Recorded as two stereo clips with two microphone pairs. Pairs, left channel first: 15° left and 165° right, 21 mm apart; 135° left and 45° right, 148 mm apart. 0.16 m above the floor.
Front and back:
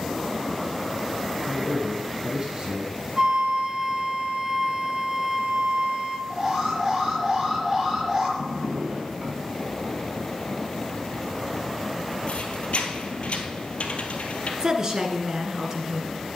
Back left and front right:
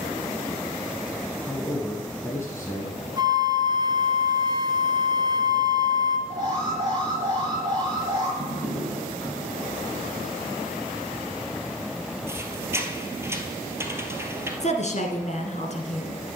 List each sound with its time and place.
1.5 s a man speaking: 175° left, 1.2 m; by 3.0 s 160° right, 1.8 m
3.2 s a flute: 105° right, 0.9 m
6.3 s an alarm: 105° right, 4 m
8.4 s a drawer: 145° right, 5 m
12.3 s a squeak: 25° left, 1.3 m
14.6 s a woman speaking: 145° left, 1.7 m